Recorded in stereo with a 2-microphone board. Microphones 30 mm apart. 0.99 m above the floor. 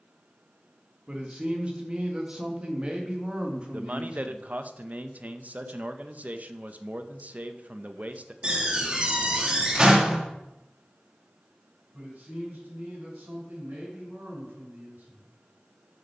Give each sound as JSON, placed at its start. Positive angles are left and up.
{"t": 1.1, "sound": "a man speaking", "side_deg": -35, "distance_m": 1.5}
{"t": 3.7, "sound": "a man speaking", "side_deg": -50, "distance_m": 0.7}
{"t": 8.4, "sound": "a door slam", "side_deg": -30, "distance_m": 1.4}
{"t": 11.9, "sound": "a man speaking", "side_deg": -65, "distance_m": 4.5}